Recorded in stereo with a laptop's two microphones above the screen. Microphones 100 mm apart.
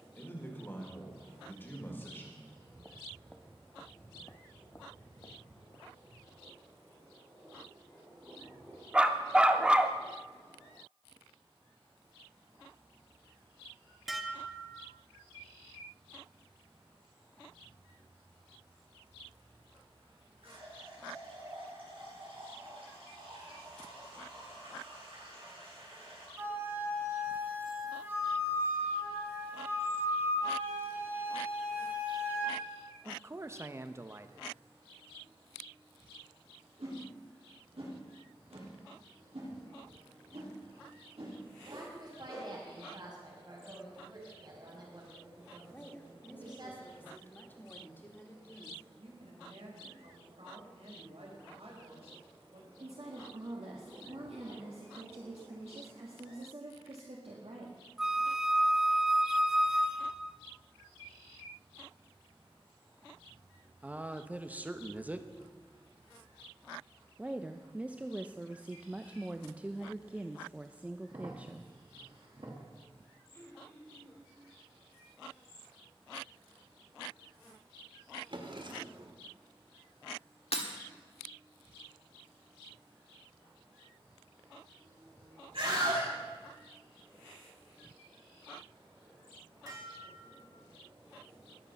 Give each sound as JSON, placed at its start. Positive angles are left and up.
{"t": 0.2, "sound": "a man speaking", "side_deg": 20, "distance_m": 1.8}
{"t": 2.4, "sound": "footsteps", "side_deg": -20, "distance_m": 1.6}
{"t": 8.9, "sound": "a dog barking", "side_deg": -10, "distance_m": 0.6}
{"t": 14.1, "sound": "dishes clattering", "side_deg": 0, "distance_m": 1.2}
{"t": 20.4, "sound": "a running tap", "side_deg": -65, "distance_m": 8.0}
{"t": 26.4, "sound": "a flute", "side_deg": -25, "distance_m": 4.0}
{"t": 33.0, "sound": "a man speaking", "side_deg": -25, "distance_m": 0.8}
{"t": 36.8, "sound": "a whoosh", "side_deg": -85, "distance_m": 7.5}
{"t": 41.6, "sound": "a woman speaking", "side_deg": -45, "distance_m": 5.5}
{"t": 45.7, "sound": "a woman speaking", "side_deg": 20, "distance_m": 1.6}
{"t": 49.0, "sound": "a woman speaking", "side_deg": -75, "distance_m": 4.0}
{"t": 52.8, "sound": "a woman speaking", "side_deg": -75, "distance_m": 1.7}
{"t": 58.0, "sound": "a flute", "side_deg": -5, "distance_m": 0.7}
{"t": 63.8, "sound": "a man speaking", "side_deg": -15, "distance_m": 1.1}
{"t": 67.2, "sound": "a woman speaking", "side_deg": -15, "distance_m": 0.7}
{"t": 71.1, "sound": "a crack", "side_deg": -50, "distance_m": 2.0}
{"t": 73.3, "sound": "throat clearing", "side_deg": 25, "distance_m": 2.5}
{"t": 78.3, "sound": "a drawer", "side_deg": -50, "distance_m": 1.4}
{"t": 80.5, "sound": "breaking glass", "side_deg": 85, "distance_m": 1.5}
{"t": 85.5, "sound": "a scream", "side_deg": -65, "distance_m": 7.5}
{"t": 89.7, "sound": "dishes clattering", "side_deg": -35, "distance_m": 3.0}